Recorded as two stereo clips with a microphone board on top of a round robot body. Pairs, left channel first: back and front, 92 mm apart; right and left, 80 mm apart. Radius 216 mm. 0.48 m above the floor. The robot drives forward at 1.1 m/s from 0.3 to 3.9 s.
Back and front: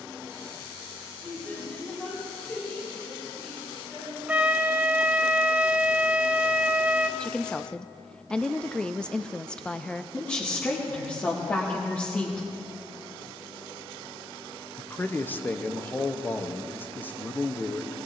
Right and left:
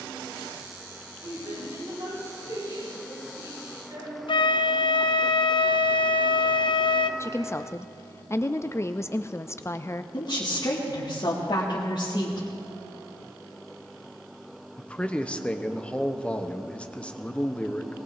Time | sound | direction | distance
1.2 | a woman speaking | 100° left | 5.5 m
4.3 | a flute | 75° right | 0.5 m
7.2 | a woman speaking | 105° right | 0.7 m
10.1 | a woman speaking | 110° right | 2 m
14.8 | a man speaking | 145° right | 1.1 m